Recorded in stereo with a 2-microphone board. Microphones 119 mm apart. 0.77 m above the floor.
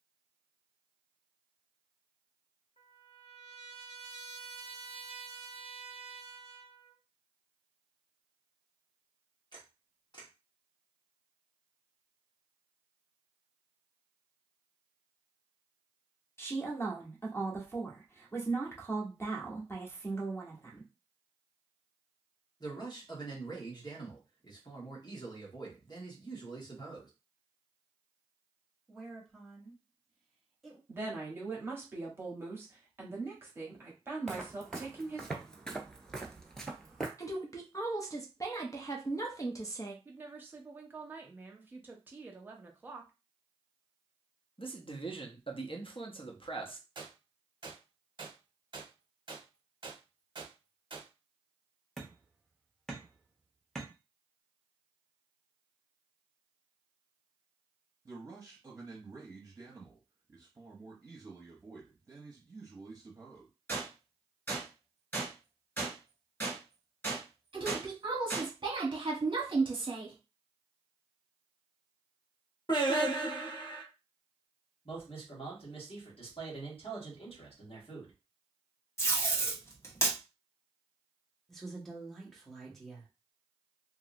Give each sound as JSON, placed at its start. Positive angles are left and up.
{"t": 2.8, "sound": "a trumpet", "side_deg": 75, "distance_m": 0.7}
{"t": 9.5, "sound": "a camera shutter", "side_deg": 40, "distance_m": 1.2}
{"t": 16.4, "sound": "a woman speaking", "side_deg": 25, "distance_m": 0.9}
{"t": 22.6, "sound": "a man speaking", "side_deg": 40, "distance_m": 1.3}
{"t": 28.9, "sound": "a woman speaking", "side_deg": 0, "distance_m": 1.5}
{"t": 30.9, "sound": "a woman speaking", "side_deg": -20, "distance_m": 1.3}
{"t": 34.3, "sound": "footsteps", "side_deg": 5, "distance_m": 1.1}
{"t": 37.2, "sound": "a woman speaking", "side_deg": 30, "distance_m": 0.6}
{"t": 40.0, "sound": "a woman speaking", "side_deg": -20, "distance_m": 0.7}
{"t": 44.6, "sound": "a man speaking", "side_deg": 55, "distance_m": 0.7}
{"t": 47.0, "sound": "a gunshot", "side_deg": -45, "distance_m": 0.7}
{"t": 52.0, "sound": "hammering", "side_deg": 0, "distance_m": 0.9}
{"t": 58.0, "sound": "a man speaking", "side_deg": -25, "distance_m": 0.8}
{"t": 63.7, "sound": "a gunshot", "side_deg": 15, "distance_m": 2.0}
{"t": 67.5, "sound": "a woman speaking", "side_deg": -45, "distance_m": 1.5}
{"t": 72.7, "sound": "singing", "side_deg": 40, "distance_m": 0.9}
{"t": 74.8, "sound": "a man speaking", "side_deg": 55, "distance_m": 1.7}
{"t": 79.0, "sound": "tape being pulled", "side_deg": 25, "distance_m": 1.1}
{"t": 81.5, "sound": "a woman speaking", "side_deg": 0, "distance_m": 1.2}